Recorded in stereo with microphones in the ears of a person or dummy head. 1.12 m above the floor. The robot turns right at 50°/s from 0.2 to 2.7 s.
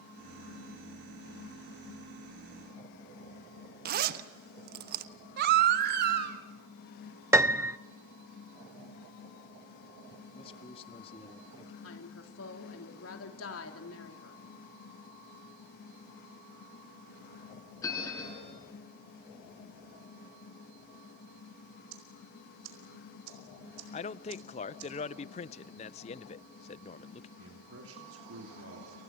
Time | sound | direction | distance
3.9 | a zipper | 55° right (ahead or behind) | 1.1 m
5.4 | a baby crying | 65° right (ahead or behind) | 2 m
7.3 | a piano | 15° right (ahead or behind) | 0.6 m
10.3 | a man speaking | 35° left (ahead or behind) | 1.9 m
11.8 | a woman speaking | 75° left (ahead or behind) | 3 m
17.8 | a bell | 20° left (ahead or behind) | 5.5 m
21.9 | ticking | 85° right | 5 m
23.9 | a man speaking | 35° left (ahead or behind) | 0.6 m
27.4 | a man speaking | 80° right | 3 m